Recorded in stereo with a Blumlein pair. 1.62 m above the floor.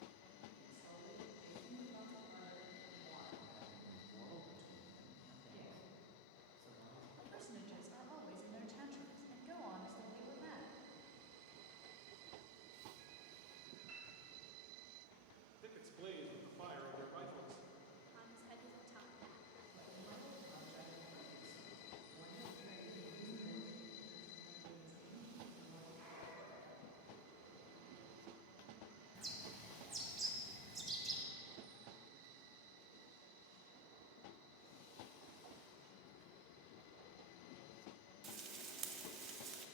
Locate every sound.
0.5 s a woman speaking: 70° right, 1.8 m
3.4 s a man speaking: 35° right, 0.7 m
5.5 s a man speaking: 35° right, 2 m
7.2 s a woman speaking: 25° right, 1.2 m
13.9 s a piano: 50° right, 2 m
15.6 s a man speaking: 40° right, 0.9 m
18.1 s a woman speaking: 30° right, 0.8 m
19.7 s a man speaking: 40° right, 2.5 m
23.1 s a woman speaking: 60° right, 2 m
26.0 s a squeak: 35° right, 1.8 m
29.1 s a bird: 20° right, 1.0 m
38.2 s frying: 30° right, 0.5 m